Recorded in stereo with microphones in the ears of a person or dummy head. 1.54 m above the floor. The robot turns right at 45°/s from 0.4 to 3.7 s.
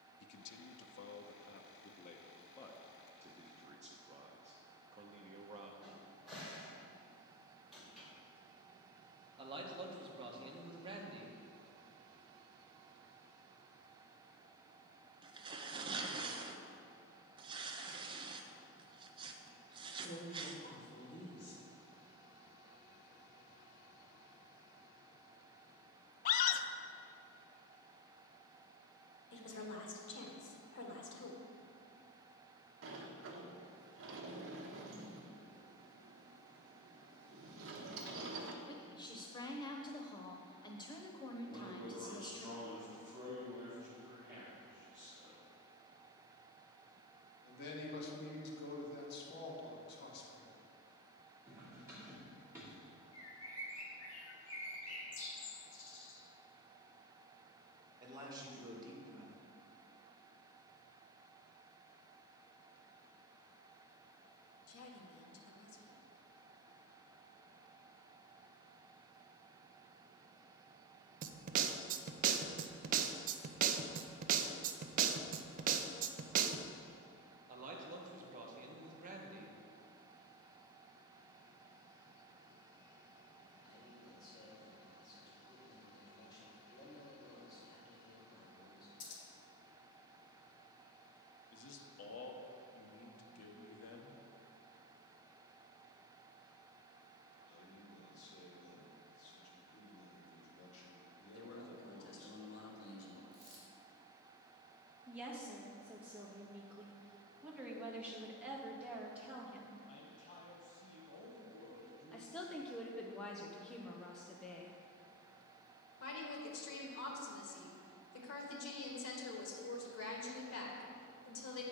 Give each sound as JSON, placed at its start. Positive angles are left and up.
{"t": 0.2, "sound": "a man speaking", "azimuth_deg": 60, "distance_m": 0.6}
{"t": 5.8, "sound": "a cupboard door", "side_deg": 0, "distance_m": 2.5}
{"t": 9.4, "sound": "a man speaking", "side_deg": -25, "distance_m": 1.4}
{"t": 15.2, "sound": "tearing paper", "side_deg": -25, "distance_m": 0.7}
{"t": 20.0, "sound": "a woman speaking", "side_deg": 35, "distance_m": 3.0}
{"t": 26.2, "sound": "a scream", "side_deg": 45, "distance_m": 0.6}
{"t": 29.3, "sound": "a woman speaking", "side_deg": 65, "distance_m": 1.5}
{"t": 32.8, "sound": "a sliding door", "side_deg": -65, "distance_m": 1.0}
{"t": 38.6, "sound": "a woman speaking", "side_deg": 20, "distance_m": 1.0}
{"t": 41.5, "sound": "a man speaking", "side_deg": -20, "distance_m": 3.0}
{"t": 47.4, "sound": "a man speaking", "side_deg": 60, "distance_m": 2.0}
{"t": 51.5, "sound": "cutlery clinking", "side_deg": -15, "distance_m": 2.5}
{"t": 53.1, "sound": "a bird", "side_deg": 70, "distance_m": 1.5}
{"t": 58.0, "sound": "a man speaking", "side_deg": -20, "distance_m": 2.5}
{"t": 64.7, "sound": "a woman speaking", "side_deg": 85, "distance_m": 1.7}
{"t": 71.2, "sound": "a snare drum", "side_deg": -45, "distance_m": 0.5}
{"t": 77.5, "sound": "a man speaking", "side_deg": -45, "distance_m": 1.5}
{"t": 83.6, "sound": "a man speaking", "side_deg": 20, "distance_m": 3.0}
{"t": 89.0, "sound": "scissors", "side_deg": 75, "distance_m": 3.0}
{"t": 91.5, "sound": "a man speaking", "side_deg": 80, "distance_m": 1.4}
{"t": 97.5, "sound": "a man speaking", "side_deg": 40, "distance_m": 3.0}
{"t": 101.3, "sound": "a man speaking", "side_deg": 85, "distance_m": 2.5}
{"t": 103.3, "sound": "a dropped coin", "side_deg": -20, "distance_m": 3.0}
{"t": 105.1, "sound": "a woman speaking", "side_deg": -5, "distance_m": 1.8}
{"t": 109.9, "sound": "a man speaking", "side_deg": 40, "distance_m": 1.2}
{"t": 112.1, "sound": "a woman speaking", "side_deg": 5, "distance_m": 0.8}
{"t": 116.0, "sound": "a woman speaking", "side_deg": 75, "distance_m": 1.9}